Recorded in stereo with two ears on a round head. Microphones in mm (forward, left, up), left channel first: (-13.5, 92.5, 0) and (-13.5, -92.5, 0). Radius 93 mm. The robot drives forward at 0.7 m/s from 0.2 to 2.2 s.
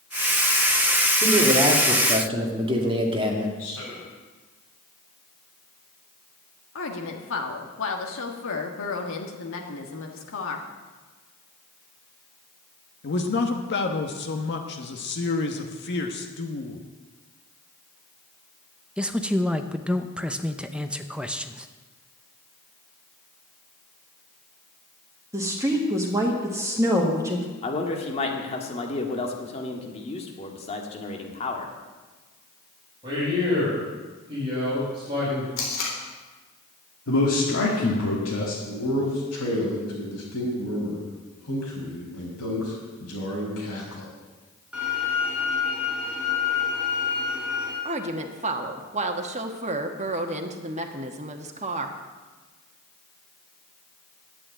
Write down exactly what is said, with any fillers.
Who would ask this question of McGivney again? Argument followed while the chauffeur burrowed into the mechanism of his car. It was not a battle so much as a series of fierce duels. Guess what you like, but don't press me to answer questions. The street was white with snow, which had... I wonder if you might have some idea of what else plutonium can be used for besides generating power. Wait here, he yelled, sliding. The most striking protest in the world's trail into a distinct murmur, punctuated by Doug's jarring cackle. Argument followed while the chauffeur burrowed into the mechanism of his car.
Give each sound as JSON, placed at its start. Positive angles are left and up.
{"t": 1.2, "sound": "a man speaking", "side_deg": -20, "distance_m": 2.5}
{"t": 3.6, "sound": "a man speaking", "side_deg": 70, "distance_m": 6.5}
{"t": 6.8, "sound": "a woman speaking", "side_deg": 70, "distance_m": 1.7}
{"t": 13.0, "sound": "a man speaking", "side_deg": 60, "distance_m": 1.2}
{"t": 19.0, "sound": "a man speaking", "side_deg": -5, "distance_m": 0.7}
{"t": 25.3, "sound": "a woman speaking", "side_deg": -15, "distance_m": 1.8}
{"t": 27.6, "sound": "a man speaking", "side_deg": 30, "distance_m": 1.9}
{"t": 33.0, "sound": "a man speaking", "side_deg": -20, "distance_m": 6.5}
{"t": 35.6, "sound": "tape being pulled", "side_deg": 65, "distance_m": 4.0}
{"t": 37.1, "sound": "a man speaking", "side_deg": 75, "distance_m": 2.5}
{"t": 38.7, "sound": "a man speaking", "side_deg": 80, "distance_m": 5.5}
{"t": 44.7, "sound": "a violin", "side_deg": -5, "distance_m": 3.5}
{"t": 47.9, "sound": "a woman speaking", "side_deg": -35, "distance_m": 1.2}